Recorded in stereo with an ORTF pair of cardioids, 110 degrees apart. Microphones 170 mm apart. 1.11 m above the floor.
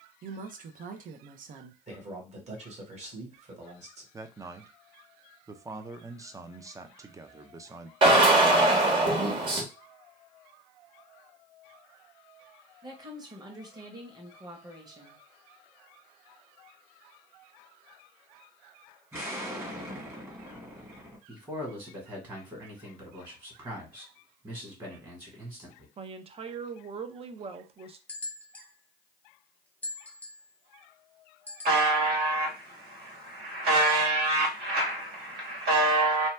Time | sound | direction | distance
0.2 | a woman speaking | 55° right | 0.7 m
1.9 | a man speaking | 45° right | 1.6 m
4.1 | a man speaking | 20° right | 0.5 m
8.0 | a drill | 30° right | 1.2 m
12.8 | a woman speaking | 25° right | 1.2 m
19.1 | an explosion | 15° right | 1.2 m
21.3 | a man speaking | 25° right | 1.5 m
26.0 | a woman speaking | 35° right | 0.6 m
28.1 | a bell | 10° left | 0.7 m
31.6 | a buzzer | 65° right | 1.5 m